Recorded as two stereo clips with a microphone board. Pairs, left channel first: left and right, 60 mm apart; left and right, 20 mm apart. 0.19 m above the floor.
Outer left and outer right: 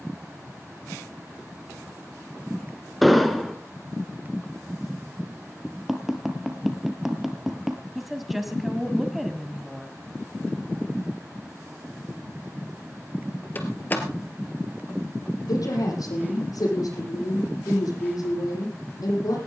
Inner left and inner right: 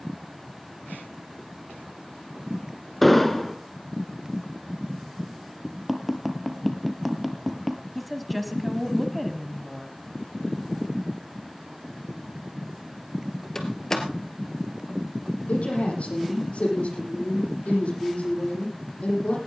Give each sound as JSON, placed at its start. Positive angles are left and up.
{"t": 3.0, "sound": "an explosion", "side_deg": 0, "distance_m": 1.5}
{"t": 5.9, "sound": "tapping", "side_deg": -5, "distance_m": 1.9}
{"t": 8.0, "sound": "a woman speaking", "side_deg": -5, "distance_m": 1.4}
{"t": 13.6, "sound": "a door slam", "side_deg": 30, "distance_m": 2.5}
{"t": 15.5, "sound": "a woman speaking", "side_deg": 80, "distance_m": 10.0}